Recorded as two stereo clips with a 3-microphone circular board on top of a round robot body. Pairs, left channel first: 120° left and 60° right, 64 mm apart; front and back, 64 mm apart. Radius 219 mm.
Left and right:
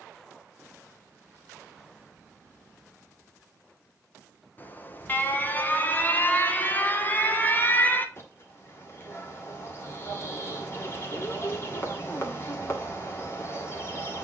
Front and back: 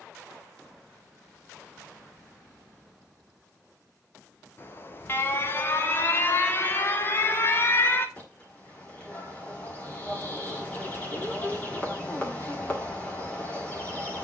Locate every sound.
4.6 s an alarm: 55° left, 1.0 m
8.2 s a bird: 65° left, 1.6 m